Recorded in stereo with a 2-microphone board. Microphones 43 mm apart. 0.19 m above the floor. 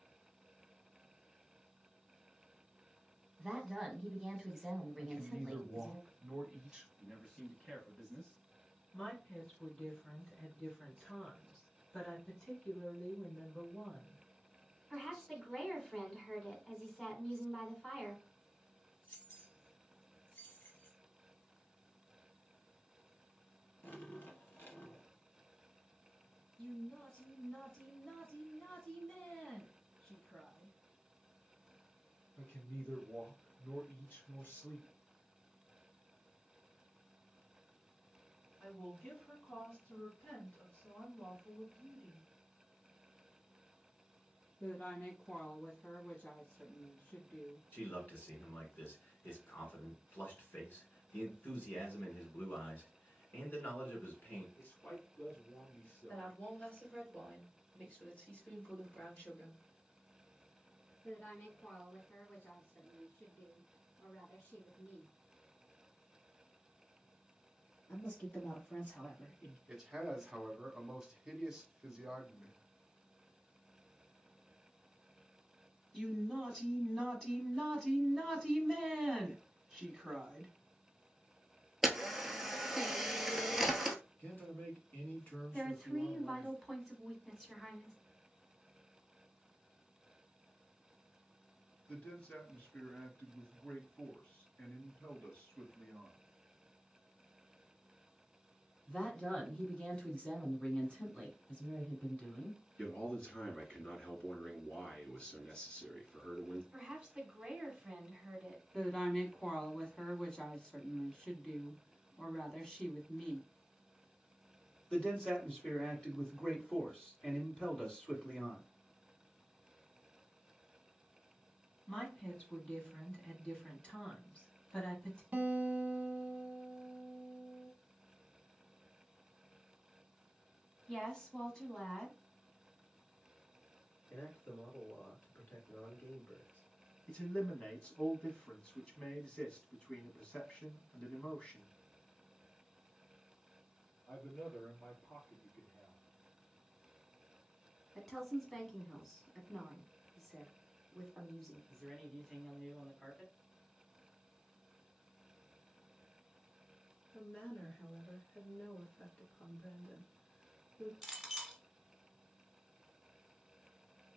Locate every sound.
3.4 s a woman speaking: 5° right (ahead or behind), 1.0 m
5.0 s a man speaking: 20° right (ahead or behind), 1.2 m
7.0 s a man speaking: 15° left (ahead or behind), 1.0 m
8.9 s a woman speaking: 25° left (ahead or behind), 1.9 m
14.9 s a woman speaking: 10° left (ahead or behind), 1.5 m
19.1 s keys jangling: 50° left (ahead or behind), 2 m
23.8 s dripping: 50° left (ahead or behind), 1.1 m
26.6 s a woman speaking: 20° left (ahead or behind), 2 m
32.4 s a man speaking: 60° left (ahead or behind), 2.5 m
38.6 s a woman speaking: 25° left (ahead or behind), 1.9 m
44.6 s a woman speaking: 30° left (ahead or behind), 2 m
47.7 s a man speaking: 50° left (ahead or behind), 2.0 m
54.6 s a man speaking: 35° left (ahead or behind), 1.6 m
56.1 s a woman speaking: 40° left (ahead or behind), 2.5 m
61.0 s a woman speaking: 40° left (ahead or behind), 1.9 m
67.9 s a woman speaking: 50° left (ahead or behind), 2 m
69.7 s a man speaking: 10° right (ahead or behind), 1.3 m
75.9 s a woman speaking: 10° left (ahead or behind), 1.1 m
81.8 s a camera shutter: 5° right (ahead or behind), 0.7 m
84.2 s a man speaking: 40° left (ahead or behind), 1.9 m
85.5 s a woman speaking: 10° left (ahead or behind), 1.3 m
91.9 s a man speaking: 35° left (ahead or behind), 2.5 m
98.9 s a woman speaking: 25° left (ahead or behind), 1.4 m
102.8 s a man speaking: 30° left (ahead or behind), 2.5 m
106.7 s a woman speaking: 15° right (ahead or behind), 1.6 m
108.7 s a woman speaking: 20° left (ahead or behind), 1.1 m
114.9 s a man speaking: 20° left (ahead or behind), 1.2 m
121.9 s a woman speaking: 25° left (ahead or behind), 1.5 m
125.3 s a guitar: 45° right (ahead or behind), 1.0 m
130.9 s a woman speaking: 20° left (ahead or behind), 1.1 m
134.1 s a man speaking: 50° left (ahead or behind), 2.5 m
137.1 s a man speaking: 25° left (ahead or behind), 1.2 m
144.1 s a man speaking: 45° left (ahead or behind), 2 m
147.9 s a woman speaking: 5° left (ahead or behind), 1.2 m
151.7 s a man speaking: 10° left (ahead or behind), 1.4 m
157.1 s a woman speaking: 45° left (ahead or behind), 2.5 m
161.0 s a clink: centre (ahead or behind), 1.2 m